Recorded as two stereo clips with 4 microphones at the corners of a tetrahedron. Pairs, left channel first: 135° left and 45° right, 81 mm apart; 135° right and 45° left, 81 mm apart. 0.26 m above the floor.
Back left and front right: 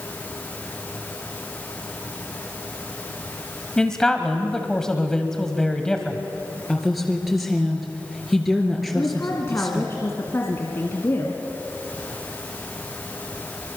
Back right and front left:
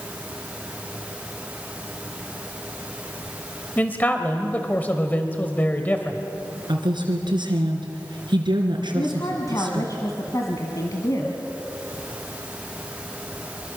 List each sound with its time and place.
3.8 s a man speaking: 155° right, 1.6 m
6.7 s a woman speaking: 45° left, 3.5 m
8.9 s a woman speaking: 170° right, 1.9 m